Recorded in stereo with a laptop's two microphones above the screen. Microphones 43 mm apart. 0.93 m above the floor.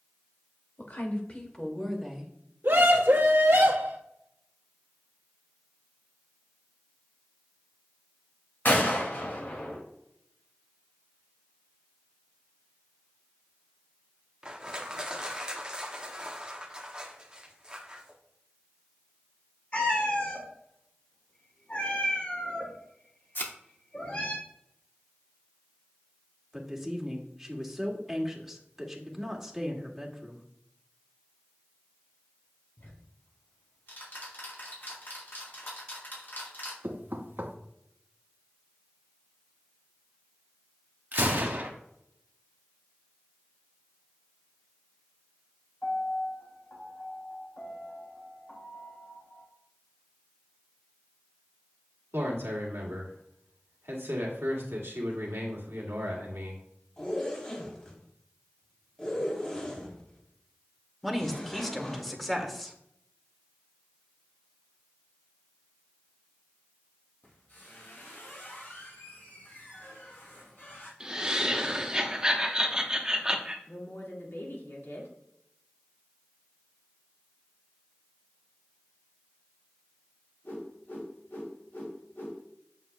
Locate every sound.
0.8 s a woman speaking: 50° left (ahead or behind), 2 m; by 2.3 s 5° right (ahead or behind), 2.5 m
2.6 s a scream: 65° right (ahead or behind), 1.3 m
8.7 s a gunshot: 50° left (ahead or behind), 2.5 m
14.4 s crushing: 20° right (ahead or behind), 0.7 m
19.7 s a cat meowing: 35° left (ahead or behind), 1.3 m
23.4 s a thud: 55° left (ahead or behind), 1.0 m
26.5 s a woman speaking: 10° right (ahead or behind), 2 m
32.8 s ticking: 50° left (ahead or behind), 3.5 m
36.8 s knocking: 55° right (ahead or behind), 0.7 m
41.1 s a gunshot: 55° right (ahead or behind), 1.2 m
45.8 s a piano: 35° left (ahead or behind), 3.5 m
52.1 s a man speaking: 80° right, 2 m
57.0 s a zipper: 20° left (ahead or behind), 3.5 m
61.0 s a woman speaking: centre (ahead or behind), 1.8 m
67.2 s a squeak: 50° left (ahead or behind), 4.5 m
71.0 s laughter: 20° right (ahead or behind), 0.8 m
73.7 s a woman speaking: 70° left (ahead or behind), 1.9 m
80.4 s a whoosh: 60° left (ahead or behind), 3.5 m